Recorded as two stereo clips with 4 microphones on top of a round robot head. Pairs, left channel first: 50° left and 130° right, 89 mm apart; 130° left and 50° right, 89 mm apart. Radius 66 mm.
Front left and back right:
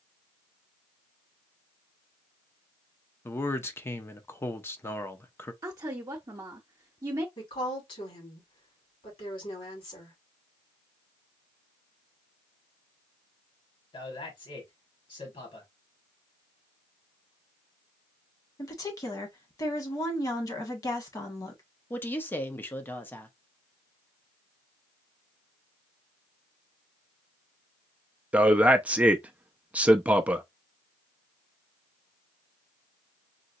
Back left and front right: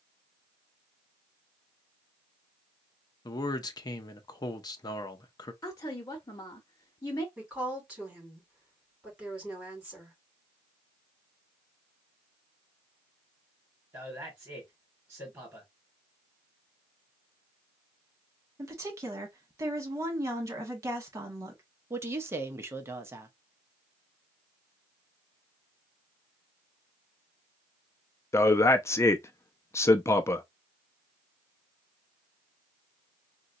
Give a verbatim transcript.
The words came in a cold snarl that Kirk... I'll tell you what, Mamma. You may... We called to him, but there was no answer. So that's it, said Papa. In particular, there is one yonder of a Gascon look. What do you say, Monsieur Darzac? So that's it, said Papa.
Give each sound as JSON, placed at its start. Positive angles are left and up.
{"t": 3.2, "sound": "a man speaking", "azimuth_deg": 105, "distance_m": 0.7}
{"t": 5.6, "sound": "a woman speaking", "azimuth_deg": 180, "distance_m": 0.8}
{"t": 7.4, "sound": "a woman speaking", "azimuth_deg": 30, "distance_m": 3.0}
{"t": 13.9, "sound": "a man speaking", "azimuth_deg": 25, "distance_m": 2.0}
{"t": 18.6, "sound": "a woman speaking", "azimuth_deg": 5, "distance_m": 1.5}
{"t": 21.9, "sound": "a woman speaking", "azimuth_deg": -5, "distance_m": 0.8}
{"t": 28.3, "sound": "a man speaking", "azimuth_deg": 165, "distance_m": 0.5}